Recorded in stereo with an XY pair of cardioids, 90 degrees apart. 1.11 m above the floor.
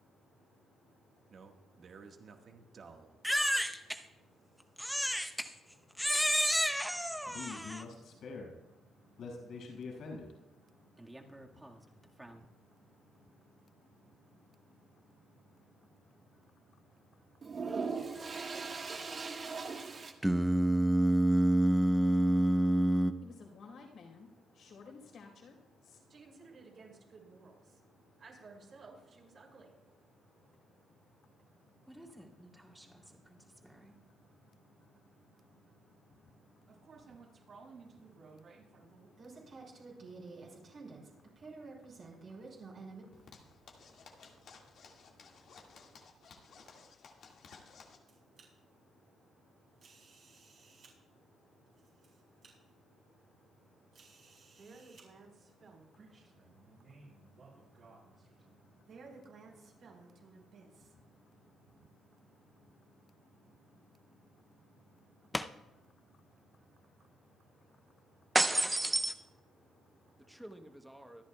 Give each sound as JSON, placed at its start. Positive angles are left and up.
{"t": 1.3, "sound": "a man speaking", "azimuth_deg": -55, "distance_m": 1.5}
{"t": 3.2, "sound": "a baby crying", "azimuth_deg": 0, "distance_m": 0.8}
{"t": 7.3, "sound": "a man speaking", "azimuth_deg": 70, "distance_m": 6.0}
{"t": 11.0, "sound": "a man speaking", "azimuth_deg": -15, "distance_m": 1.7}
{"t": 17.4, "sound": "a toilet flushing", "azimuth_deg": -45, "distance_m": 1.4}
{"t": 20.2, "sound": "singing", "azimuth_deg": -5, "distance_m": 0.7}
{"t": 23.2, "sound": "a woman speaking", "azimuth_deg": 65, "distance_m": 4.0}
{"t": 26.1, "sound": "a woman speaking", "azimuth_deg": -60, "distance_m": 5.0}
{"t": 31.9, "sound": "a woman speaking", "azimuth_deg": -10, "distance_m": 3.0}
{"t": 36.7, "sound": "a woman speaking", "azimuth_deg": -55, "distance_m": 6.0}
{"t": 39.2, "sound": "a woman speaking", "azimuth_deg": -55, "distance_m": 4.5}
{"t": 43.1, "sound": "a zipper", "azimuth_deg": 65, "distance_m": 1.9}
{"t": 48.1, "sound": "a camera shutter", "azimuth_deg": -60, "distance_m": 5.0}
{"t": 54.6, "sound": "a woman speaking", "azimuth_deg": -55, "distance_m": 6.5}
{"t": 56.0, "sound": "a man speaking", "azimuth_deg": -55, "distance_m": 5.5}
{"t": 58.9, "sound": "a woman speaking", "azimuth_deg": -70, "distance_m": 4.5}
{"t": 65.3, "sound": "a pop", "azimuth_deg": 10, "distance_m": 0.5}
{"t": 68.3, "sound": "breaking glass", "azimuth_deg": -20, "distance_m": 0.8}
{"t": 70.2, "sound": "a man speaking", "azimuth_deg": -5, "distance_m": 1.1}